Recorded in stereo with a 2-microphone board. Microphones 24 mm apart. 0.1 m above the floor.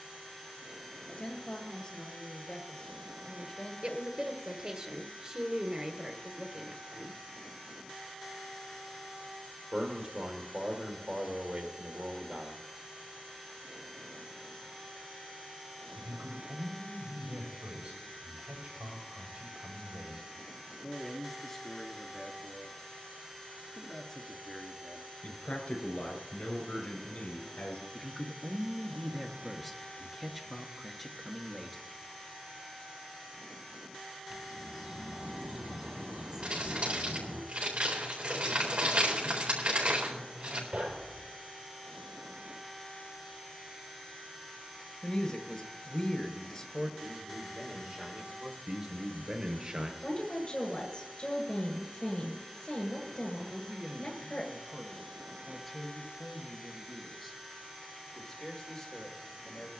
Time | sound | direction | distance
1.1 | a woman speaking | 25° left (ahead or behind) | 1.7 m
3.8 | a woman speaking | 35° right (ahead or behind) | 1.5 m
9.7 | a man speaking | 55° right (ahead or behind) | 2.5 m
15.9 | a man speaking | 75° right (ahead or behind) | 6 m
20.8 | a man speaking | 10° left (ahead or behind) | 1.1 m
25.2 | a man speaking | 65° left (ahead or behind) | 5.5 m
27.9 | a man speaking | centre (ahead or behind) | 1.3 m
34.3 | a bird | 40° right (ahead or behind) | 1.8 m
36.4 | crumpling | 75° right (ahead or behind) | 4 m
40.7 | knocking | 75° right (ahead or behind) | 5.5 m
45.0 | a woman speaking | 25° left (ahead or behind) | 1.3 m
47.0 | a man speaking | 35° right (ahead or behind) | 4 m
48.7 | a man speaking | 30° right (ahead or behind) | 1.4 m
50.0 | a woman speaking | 40° left (ahead or behind) | 1.5 m
53.5 | a man speaking | centre (ahead or behind) | 1.5 m
58.1 | a man speaking | 15° left (ahead or behind) | 3 m